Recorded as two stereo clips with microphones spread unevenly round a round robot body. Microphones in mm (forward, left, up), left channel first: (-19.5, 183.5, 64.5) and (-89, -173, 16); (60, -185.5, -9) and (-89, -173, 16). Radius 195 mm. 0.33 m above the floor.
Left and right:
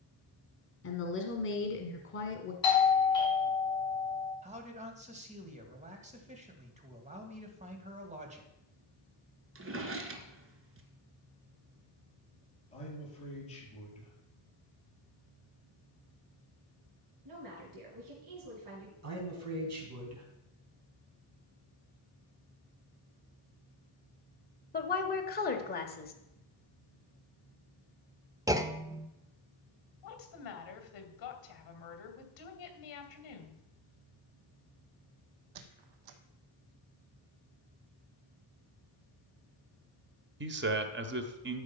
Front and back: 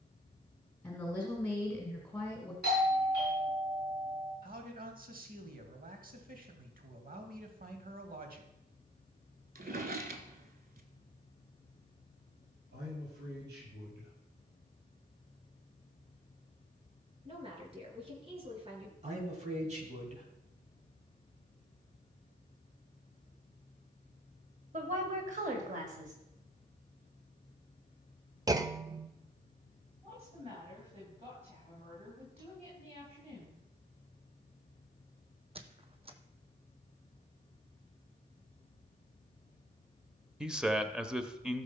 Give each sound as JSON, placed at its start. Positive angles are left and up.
{"t": 0.8, "sound": "a woman speaking", "azimuth_deg": 45, "distance_m": 1.5}
{"t": 2.6, "sound": "a doorbell", "azimuth_deg": 160, "distance_m": 4.0}
{"t": 4.4, "sound": "a man speaking", "azimuth_deg": -165, "distance_m": 2.0}
{"t": 9.6, "sound": "a drawer", "azimuth_deg": -160, "distance_m": 1.6}
{"t": 12.7, "sound": "a man speaking", "azimuth_deg": 150, "distance_m": 7.5}
{"t": 17.2, "sound": "a woman speaking", "azimuth_deg": -130, "distance_m": 4.5}
{"t": 19.0, "sound": "a man speaking", "azimuth_deg": -140, "distance_m": 3.5}
{"t": 24.7, "sound": "a woman speaking", "azimuth_deg": 145, "distance_m": 1.6}
{"t": 28.5, "sound": "a clunk", "azimuth_deg": -135, "distance_m": 0.6}
{"t": 30.0, "sound": "a woman speaking", "azimuth_deg": 105, "distance_m": 2.5}
{"t": 35.5, "sound": "a squeak", "azimuth_deg": -130, "distance_m": 1.3}
{"t": 40.4, "sound": "a man speaking", "azimuth_deg": -90, "distance_m": 1.0}